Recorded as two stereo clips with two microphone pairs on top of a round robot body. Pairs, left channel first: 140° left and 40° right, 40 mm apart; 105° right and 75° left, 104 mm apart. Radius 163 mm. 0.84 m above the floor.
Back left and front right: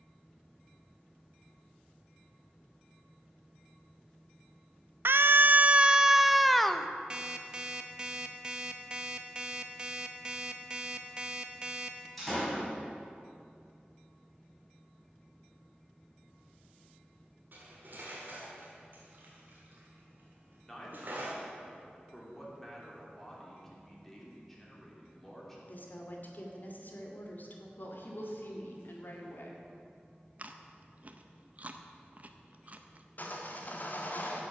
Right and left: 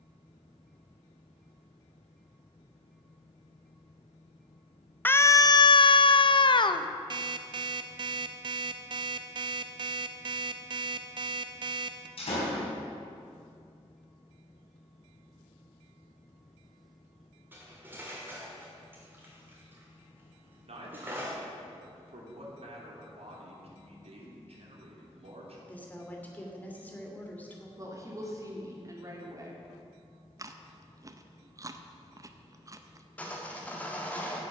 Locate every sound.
5.0 s a scream: 45° right, 0.6 m; by 6.9 s 145° right, 1.0 m
7.1 s an alarm clock: 30° left, 0.6 m
12.2 s a door slam: 130° right, 5 m
17.5 s cutlery clinking: straight ahead, 1.8 m
20.6 s a man speaking: 60° left, 3 m
25.7 s a woman speaking: straight behind, 2.5 m
27.8 s a woman speaking: 130° left, 3 m
30.4 s chewing: 15° left, 0.7 m
33.2 s sawing: 175° left, 1.9 m